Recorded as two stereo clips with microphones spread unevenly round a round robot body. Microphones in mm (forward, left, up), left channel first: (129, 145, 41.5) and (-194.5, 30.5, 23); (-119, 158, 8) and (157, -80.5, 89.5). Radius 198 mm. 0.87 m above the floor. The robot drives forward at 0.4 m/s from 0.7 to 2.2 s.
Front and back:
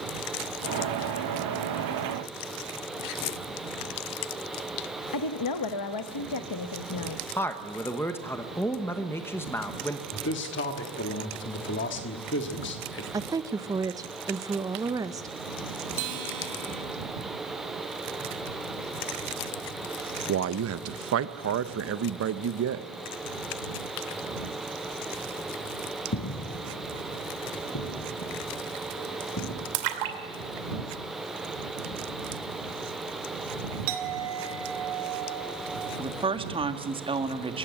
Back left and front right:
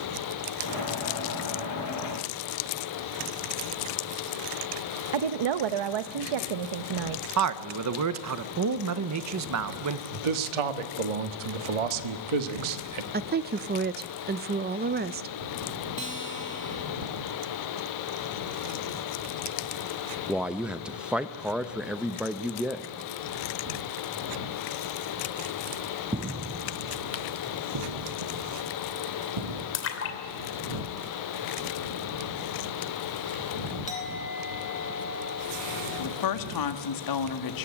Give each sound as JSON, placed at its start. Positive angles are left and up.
{"t": 5.1, "sound": "a woman speaking", "azimuth_deg": -15, "distance_m": 0.7}
{"t": 7.4, "sound": "a man speaking", "azimuth_deg": -65, "distance_m": 1.1}
{"t": 10.1, "sound": "a man speaking", "azimuth_deg": -45, "distance_m": 1.4}
{"t": 13.1, "sound": "a woman speaking", "azimuth_deg": -100, "distance_m": 0.5}
{"t": 16.0, "sound": "a guitar", "azimuth_deg": -115, "distance_m": 3.0}
{"t": 20.3, "sound": "a man speaking", "azimuth_deg": -140, "distance_m": 0.8}
{"t": 26.1, "sound": "footsteps", "azimuth_deg": 15, "distance_m": 1.0}
{"t": 29.7, "sound": "a splash", "azimuth_deg": -165, "distance_m": 2.5}
{"t": 33.9, "sound": "a clink", "azimuth_deg": -150, "distance_m": 3.0}
{"t": 36.0, "sound": "a woman speaking", "azimuth_deg": 125, "distance_m": 1.7}